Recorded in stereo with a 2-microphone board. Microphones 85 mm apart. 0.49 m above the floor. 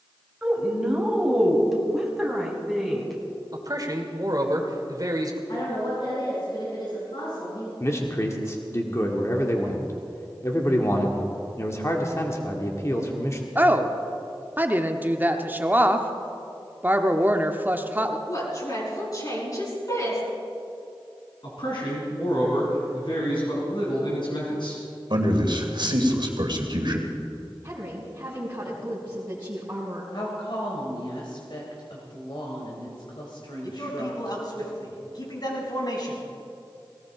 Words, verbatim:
don't know whether I think. Oppression, moreover, varies. I don't know what that is, but if it is a fossil, we Mission priests did good wherever they went. Everybody wanted them, and it was hard to satisfy the appeals for mission. Oh, I didn't do that to show off. Barbara Warner flushed hot. What dreadful change is this? Oppression, moreover, varies but little in its methods. Under this ceaseless persecution, Henry, having caught a glimpse of the chief armorer, How calm the aspect of the lawn and its clustering Get your shrubs. people out swiftly, keeping them in formation.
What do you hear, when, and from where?
0.4 s a woman speaking: 10° right (ahead or behind), 2.5 m; by 3.1 s centre (ahead or behind), 4 m
3.5 s a man speaking: 45° right (ahead or behind), 2 m
5.5 s a woman speaking: 60° left (ahead or behind), 6.5 m
7.8 s a man speaking: 30° left (ahead or behind), 1.5 m
13.6 s a woman speaking: 20° right (ahead or behind), 1.0 m
18.3 s a woman speaking: 40° left (ahead or behind), 6 m
21.4 s a man speaking: 60° left (ahead or behind), 4 m
25.1 s a man speaking: 60° right (ahead or behind), 2.5 m
27.6 s a woman speaking: 25° right (ahead or behind), 4 m
30.1 s a woman speaking: 60° left (ahead or behind), 3 m
33.6 s a man speaking: 50° left (ahead or behind), 4 m